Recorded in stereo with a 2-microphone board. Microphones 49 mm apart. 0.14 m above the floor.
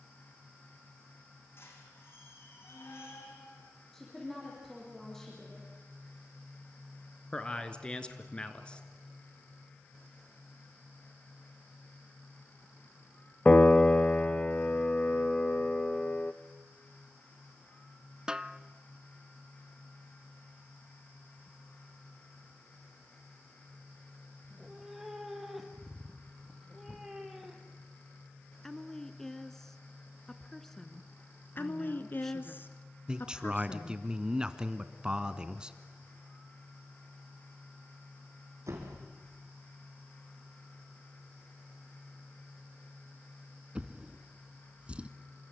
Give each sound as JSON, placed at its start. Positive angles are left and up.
{"t": 1.6, "sound": "a squeak", "side_deg": 55, "distance_m": 3.5}
{"t": 3.9, "sound": "a woman speaking", "side_deg": 5, "distance_m": 6.5}
{"t": 7.3, "sound": "a man speaking", "side_deg": 20, "distance_m": 1.8}
{"t": 13.4, "sound": "a piano", "side_deg": 25, "distance_m": 0.9}
{"t": 18.3, "sound": "a snare drum", "side_deg": -15, "distance_m": 0.6}
{"t": 24.4, "sound": "a cat meowing", "side_deg": -5, "distance_m": 2.5}
{"t": 28.6, "sound": "a woman speaking", "side_deg": 5, "distance_m": 1.3}
{"t": 31.6, "sound": "a woman speaking", "side_deg": 45, "distance_m": 1.5}
{"t": 33.1, "sound": "a man speaking", "side_deg": -15, "distance_m": 1.1}
{"t": 38.7, "sound": "a door slam", "side_deg": -75, "distance_m": 4.0}
{"t": 43.8, "sound": "a drawer", "side_deg": -25, "distance_m": 0.8}